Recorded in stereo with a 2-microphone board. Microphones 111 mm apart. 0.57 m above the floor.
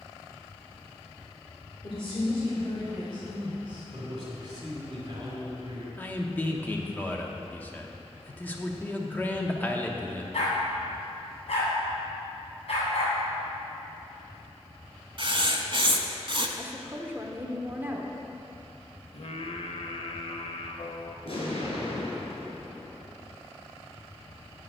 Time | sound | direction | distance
1.8 | a woman speaking | 50° left (ahead or behind) | 2.0 m
3.9 | a man speaking | 40° right (ahead or behind) | 2.5 m
6.0 | a man speaking | 15° left (ahead or behind) | 0.8 m
10.3 | a dog barking | 65° left (ahead or behind) | 2 m
15.2 | writing | 45° right (ahead or behind) | 0.6 m
16.6 | a woman speaking | 20° right (ahead or behind) | 1.1 m
19.1 | singing | 60° left (ahead or behind) | 0.7 m
21.2 | an explosion | 60° left (ahead or behind) | 2 m